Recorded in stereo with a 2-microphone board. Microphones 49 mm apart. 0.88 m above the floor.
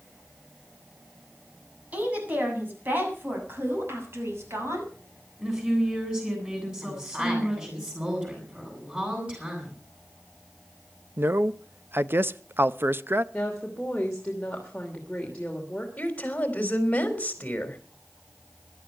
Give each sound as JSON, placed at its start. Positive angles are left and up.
{"t": 1.9, "sound": "a woman speaking", "side_deg": -30, "distance_m": 8.0}
{"t": 5.4, "sound": "a woman speaking", "side_deg": -20, "distance_m": 7.5}
{"t": 6.8, "sound": "a woman speaking", "side_deg": -25, "distance_m": 8.5}
{"t": 11.2, "sound": "a man speaking", "side_deg": -45, "distance_m": 0.6}
{"t": 13.3, "sound": "a woman speaking", "side_deg": 20, "distance_m": 2.5}
{"t": 16.0, "sound": "a woman speaking", "side_deg": 30, "distance_m": 3.5}